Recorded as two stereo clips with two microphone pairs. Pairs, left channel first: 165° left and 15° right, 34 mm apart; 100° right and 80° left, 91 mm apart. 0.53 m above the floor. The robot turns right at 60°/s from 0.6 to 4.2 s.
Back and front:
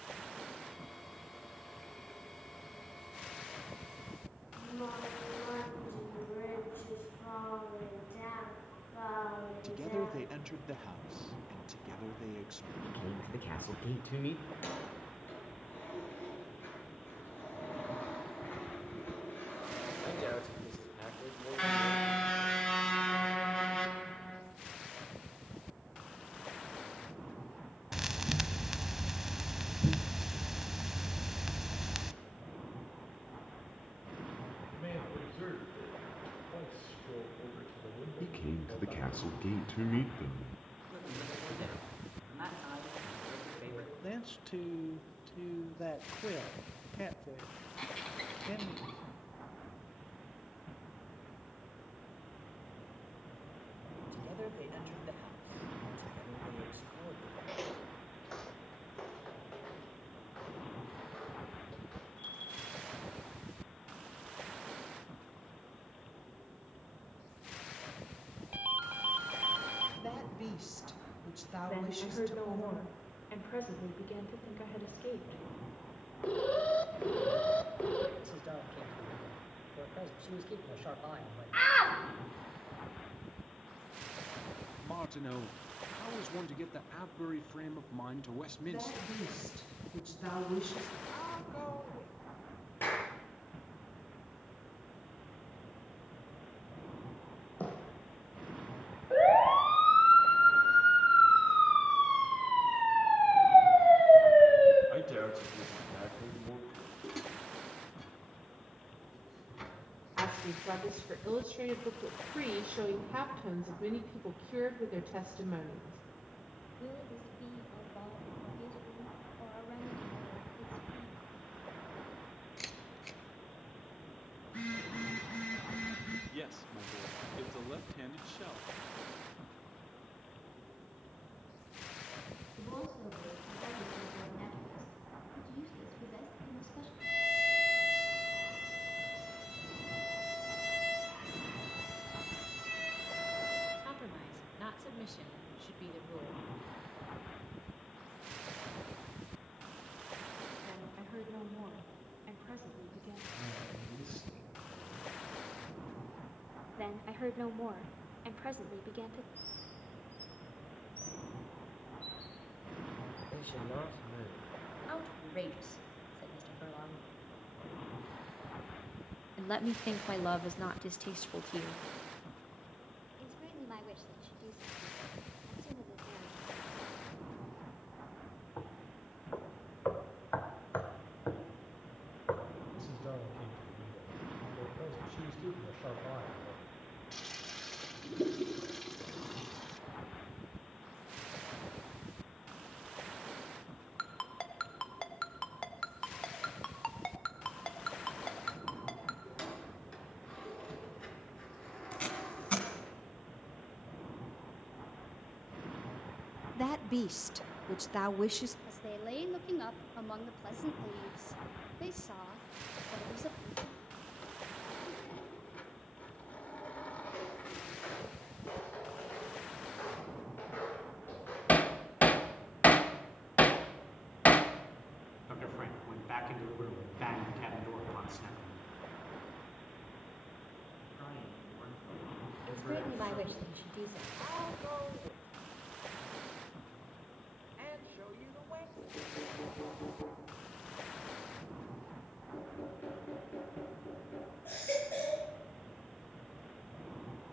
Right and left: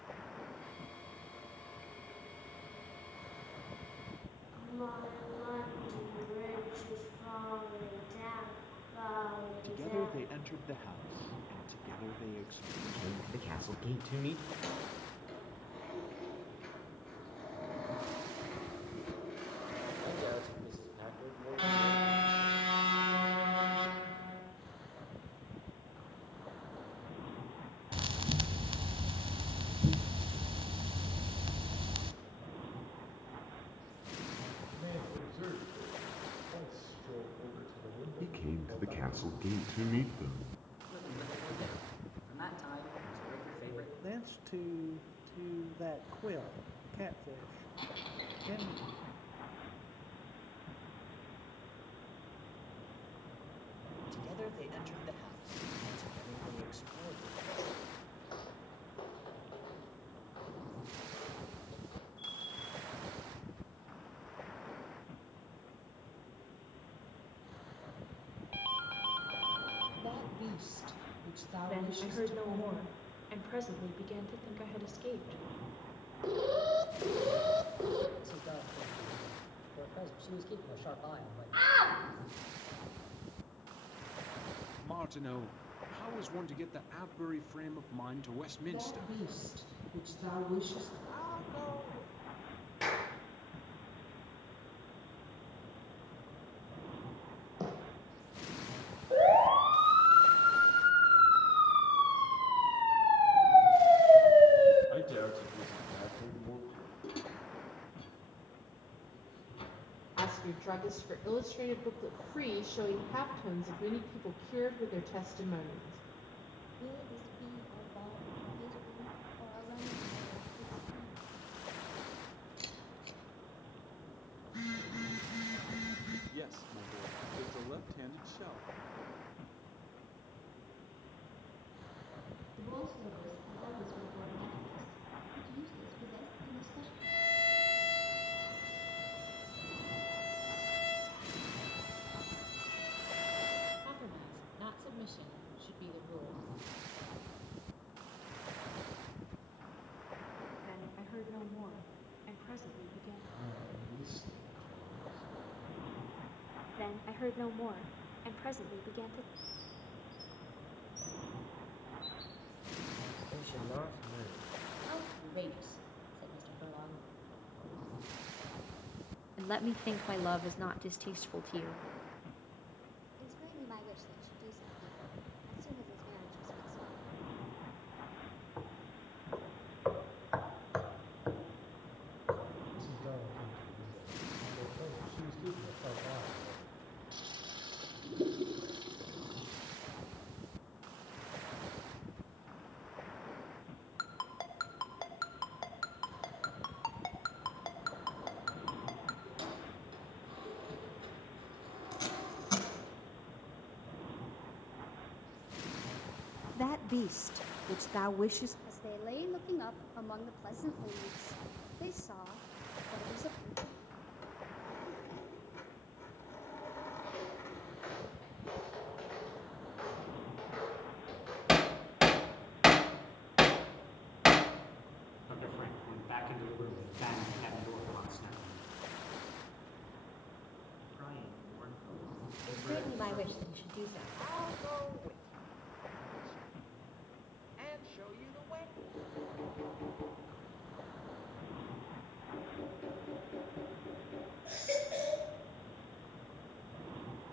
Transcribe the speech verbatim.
Together they entered the house, and together they explored. Came to the castle gate to meet. He came to the castle gate to meet them. Thence to to that quill, catfish. Ten. Together they entered the house, and together they explored it. That beast which thou then wishest I heard no more, and presently began to think I had escaped. It's a dumb thing to do. For at present she was keeping a sharp eye on Wendy. Martineau, how is one to get the Avebury frame of mine to Westminster? That beast which thou wishest, I'll go with. Drug is for illustrated booklet free, showing halftones of many people cured with their testimonials. Will this be a balm for his wound or a remedy for his fever? Yes, my boy, it's a left-handed shell. The boy's notice had always been for a naturalist, but Eustace possessed in a special... Compromise, not submission, should be the rule. Then I heard no more, and presently began... I am listening, Cora. Then I heard no more, and presently began to... They should not move. Outrageous, said Mister Furlong. And let me think my love is not distasteful to you. It is greatly my wish that you should do so, he added, as soon as this marriage was fixed upon. Missus Darling came to the window. For at present she was keeping a sharp eye on Wendy. That beast which thou wishest... As they lay looking up among the pleasant leaves, they saw that it was a... Doctor Frank went back into the room and banged the cabin door upon snapping it. Crying mournfully. It's greatly my wish that you should do so. I'll go with you. Take this funky man and show you the way.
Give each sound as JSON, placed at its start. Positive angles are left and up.
{"t": 4.6, "sound": "singing", "azimuth_deg": 175, "distance_m": 5.5}
{"t": 9.6, "sound": "a man speaking", "azimuth_deg": -60, "distance_m": 0.8}
{"t": 12.8, "sound": "a man speaking", "azimuth_deg": 150, "distance_m": 1.6}
{"t": 14.5, "sound": "keys jangling", "azimuth_deg": 180, "distance_m": 8.0}
{"t": 20.0, "sound": "a man speaking", "azimuth_deg": 100, "distance_m": 2.5}
{"t": 21.6, "sound": "a car horn", "azimuth_deg": 95, "distance_m": 3.5}
{"t": 27.9, "sound": "a thud", "azimuth_deg": 65, "distance_m": 0.9}
{"t": 34.7, "sound": "a man speaking", "azimuth_deg": 120, "distance_m": 3.0}
{"t": 38.2, "sound": "a man speaking", "azimuth_deg": 140, "distance_m": 1.0}
{"t": 40.9, "sound": "a man speaking", "azimuth_deg": -50, "distance_m": 4.5}
{"t": 44.0, "sound": "a man speaking", "azimuth_deg": 110, "distance_m": 0.7}
{"t": 47.8, "sound": "a squeak", "azimuth_deg": -125, "distance_m": 3.0}
{"t": 54.1, "sound": "a man speaking", "azimuth_deg": -10, "distance_m": 2.5}
{"t": 57.5, "sound": "footsteps", "azimuth_deg": -105, "distance_m": 0.5}
{"t": 62.2, "sound": "a bell", "azimuth_deg": -145, "distance_m": 7.0}
{"t": 68.5, "sound": "a ringtone", "azimuth_deg": 15, "distance_m": 1.4}
{"t": 70.0, "sound": "a woman speaking", "azimuth_deg": 70, "distance_m": 3.0}
{"t": 71.7, "sound": "a woman speaking", "azimuth_deg": 170, "distance_m": 2.5}
{"t": 76.2, "sound": "an alarm", "azimuth_deg": 120, "distance_m": 1.6}
{"t": 78.2, "sound": "a man speaking", "azimuth_deg": -75, "distance_m": 2.5}
{"t": 81.5, "sound": "a shout", "azimuth_deg": 110, "distance_m": 3.5}
{"t": 84.8, "sound": "a man speaking", "azimuth_deg": 165, "distance_m": 0.7}
{"t": 88.7, "sound": "a woman speaking", "azimuth_deg": 105, "distance_m": 6.5}
{"t": 91.1, "sound": "a woman speaking", "azimuth_deg": -145, "distance_m": 1.9}
{"t": 92.8, "sound": "a clap", "azimuth_deg": 170, "distance_m": 9.5}
{"t": 97.6, "sound": "a bird", "azimuth_deg": 125, "distance_m": 6.5}
{"t": 99.1, "sound": "a siren", "azimuth_deg": 90, "distance_m": 4.5}
{"t": 104.9, "sound": "a man speaking", "azimuth_deg": -95, "distance_m": 3.5}
{"t": 106.7, "sound": "dishes clattering", "azimuth_deg": -105, "distance_m": 3.0}
{"t": 110.2, "sound": "a woman speaking", "azimuth_deg": -55, "distance_m": 1.6}
{"t": 116.8, "sound": "a woman speaking", "azimuth_deg": -150, "distance_m": 3.0}
{"t": 122.6, "sound": "a camera shutter", "azimuth_deg": 75, "distance_m": 1.5}
{"t": 124.5, "sound": "a phone buzzing", "azimuth_deg": -150, "distance_m": 10.0}
{"t": 126.3, "sound": "a man speaking", "azimuth_deg": 65, "distance_m": 1.3}
{"t": 132.6, "sound": "a woman speaking", "azimuth_deg": 110, "distance_m": 3.5}
{"t": 137.0, "sound": "a violin", "azimuth_deg": -105, "distance_m": 5.0}
{"t": 143.8, "sound": "a woman speaking", "azimuth_deg": 75, "distance_m": 2.0}
{"t": 150.6, "sound": "a woman speaking", "azimuth_deg": -40, "distance_m": 4.0}
{"t": 153.3, "sound": "a man speaking", "azimuth_deg": 105, "distance_m": 4.5}
{"t": 156.8, "sound": "a woman speaking", "azimuth_deg": -45, "distance_m": 1.3}
{"t": 159.3, "sound": "a bird", "azimuth_deg": -150, "distance_m": 5.0}
{"t": 163.3, "sound": "a man speaking", "azimuth_deg": -165, "distance_m": 1.8}
{"t": 164.9, "sound": "a woman speaking", "azimuth_deg": 100, "distance_m": 2.5}
{"t": 169.4, "sound": "a woman speaking", "azimuth_deg": -165, "distance_m": 0.9}
{"t": 173.2, "sound": "a woman speaking", "azimuth_deg": 35, "distance_m": 1.9}
{"t": 178.6, "sound": "knocking", "azimuth_deg": 175, "distance_m": 1.8}
{"t": 182.7, "sound": "a man speaking", "azimuth_deg": 85, "distance_m": 3.0}
{"t": 187.1, "sound": "a toilet flushing", "azimuth_deg": 85, "distance_m": 0.8}
{"t": 194.0, "sound": "a ringtone", "azimuth_deg": -140, "distance_m": 1.3}
{"t": 199.2, "sound": "keys jangling", "azimuth_deg": 100, "distance_m": 4.5}
{"t": 201.9, "sound": "tape being pulled", "azimuth_deg": -145, "distance_m": 3.0}
{"t": 206.6, "sound": "a woman speaking", "azimuth_deg": -110, "distance_m": 0.7}
{"t": 208.7, "sound": "a woman speaking", "azimuth_deg": -135, "distance_m": 0.9}
{"t": 213.4, "sound": "keys jangling", "azimuth_deg": -160, "distance_m": 1.4}
{"t": 217.0, "sound": "footsteps", "azimuth_deg": -175, "distance_m": 8.5}
{"t": 221.5, "sound": "hammering", "azimuth_deg": 165, "distance_m": 1.3}
{"t": 225.3, "sound": "a man speaking", "azimuth_deg": -110, "distance_m": 5.0}
{"t": 231.0, "sound": "a man speaking", "azimuth_deg": 150, "distance_m": 5.5}
{"t": 232.5, "sound": "a woman speaking", "azimuth_deg": -30, "distance_m": 2.5}
{"t": 234.2, "sound": "a woman speaking", "azimuth_deg": 5, "distance_m": 1.7}
{"t": 238.8, "sound": "knocking", "azimuth_deg": -175, "distance_m": 9.5}
{"t": 244.4, "sound": "a baby crying", "azimuth_deg": 150, "distance_m": 9.0}